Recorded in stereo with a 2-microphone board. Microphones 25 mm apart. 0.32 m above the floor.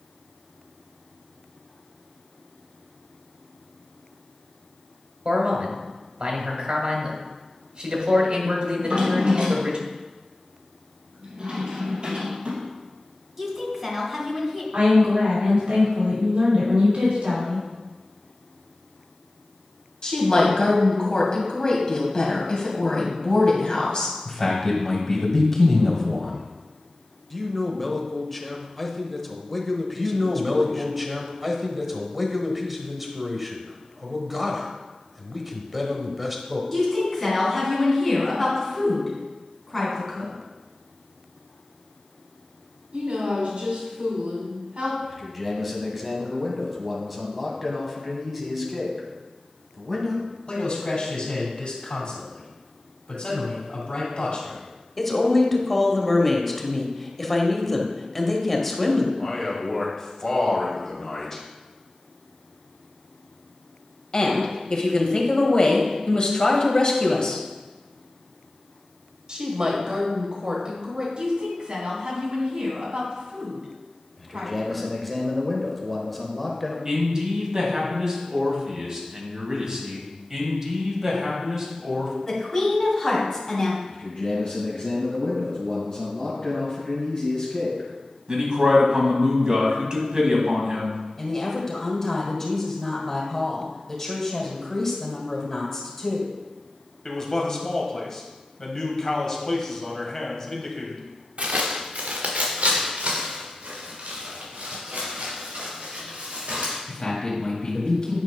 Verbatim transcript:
For a moment, biting her carmine lip, she deplored inwardly the tyranny of the rich. Do you think then I'll have you in here? I am glad and thankful that you learned it when you did tell me. She'd like Garden Court a great deal better if it were a boarding house. In fact, it might be the beginning of one. Do you know Melek, old chap? I think that's a regular piece of inspiration. Do you know Melek, old chap? I think that's a regular piece of inspiration. A regatta. And we can bet on the best boat. Do you think then I'll have you in here about the food? Cried the cook. You know, I was just fooling. How? Mister Jameson examined the windows. One was unlocked and offered an easy escape. The window? Plato scratched his head disconsolately, but suddenly a bright thought struck him. It's only to call the mermaids to me, if I need them, and they can't swim. I have worked far into the night. And, if you can think of a way, you must try to rescue us. She'd like Garden Court a great... Do you think then I'll have you in here about the food? Mister Jameson examined the windows. One was unlocked and... Indeed, the happiness Orpheus and Eurydice. Indeed, the happiness Orpheus... The Queen of Hearts announced... Mister Jameson examined the windows. One was unlocked and offered an easy escape. Then he cried upon the moon god, who took pity upon him. In the effort to untie the Jesus knot by Paul, the church has increased the number of knots to two. It was but a small place, and new callous places on her hands indicated. In fact, it might be the beginning.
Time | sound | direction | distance
5.2 | a man speaking | 45° right (ahead or behind) | 1.7 m
8.8 | a drawer | 50° right (ahead or behind) | 2.5 m
13.4 | a woman speaking | 10° right (ahead or behind) | 1.6 m
14.7 | a woman speaking | 60° right (ahead or behind) | 3.5 m
20.0 | a woman speaking | 35° left (ahead or behind) | 2 m
24.2 | a man speaking | 25° left (ahead or behind) | 1.9 m
27.3 | a man speaking | 5° left (ahead or behind) | 0.9 m
29.9 | a man speaking | 5° right (ahead or behind) | 1.2 m
36.7 | a woman speaking | 5° left (ahead or behind) | 3 m
42.9 | a woman speaking | 65° right (ahead or behind) | 2.0 m
45.0 | a man speaking | 10° right (ahead or behind) | 1.8 m
50.5 | a man speaking | 45° left (ahead or behind) | 2 m
55.0 | a woman speaking | 10° left (ahead or behind) | 1.0 m
59.2 | a man speaking | 20° left (ahead or behind) | 2.0 m
64.1 | a woman speaking | 40° left (ahead or behind) | 1.3 m
69.3 | a woman speaking | 40° right (ahead or behind) | 1.2 m
71.2 | a woman speaking | 50° right (ahead or behind) | 3 m
74.2 | a man speaking | centre (ahead or behind) | 0.9 m
76.8 | a man speaking | 35° right (ahead or behind) | 2 m
80.3 | a man speaking | 20° right (ahead or behind) | 2 m
82.2 | a woman speaking | 20° left (ahead or behind) | 2.5 m
83.8 | a man speaking | 20° left (ahead or behind) | 2.5 m
88.3 | a man speaking | 45° right (ahead or behind) | 1.9 m
91.2 | a woman speaking | 25° left (ahead or behind) | 1.7 m
97.0 | a man speaking | 20° left (ahead or behind) | 1.5 m
101.4 | footsteps | 65° right (ahead or behind) | 1.1 m
106.9 | a man speaking | 40° left (ahead or behind) | 2.5 m